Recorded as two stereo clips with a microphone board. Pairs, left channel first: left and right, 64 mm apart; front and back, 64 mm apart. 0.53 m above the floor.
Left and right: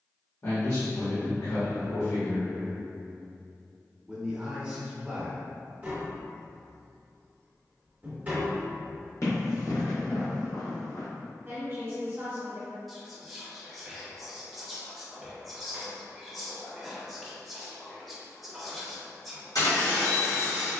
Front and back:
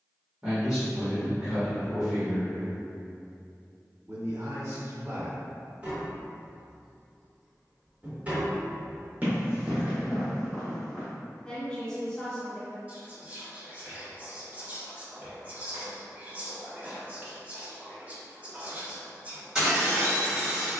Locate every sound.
0.4 s a man speaking: 105° left, 1.4 m
4.1 s a man speaking: 160° right, 1.8 m
5.8 s tapping: 130° right, 1.2 m
9.2 s running footsteps: 120° left, 1.5 m; by 11.1 s 80° left, 1.9 m
11.4 s a woman speaking: 70° right, 1.6 m
12.9 s whispering: straight behind, 0.9 m
19.6 s dishes clattering: 100° left, 2.0 m